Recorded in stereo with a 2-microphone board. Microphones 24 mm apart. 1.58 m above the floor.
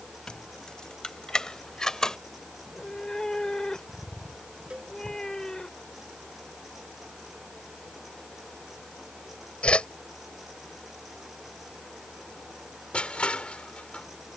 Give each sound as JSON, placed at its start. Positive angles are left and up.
{"t": 0.3, "sound": "keys jangling", "side_deg": 35}
{"t": 2.6, "sound": "a cat meowing", "side_deg": 30}
{"t": 4.7, "sound": "a cowbell", "side_deg": -40}
{"t": 9.6, "sound": "a whoosh", "side_deg": 60}
{"t": 12.9, "sound": "crushing", "side_deg": 55}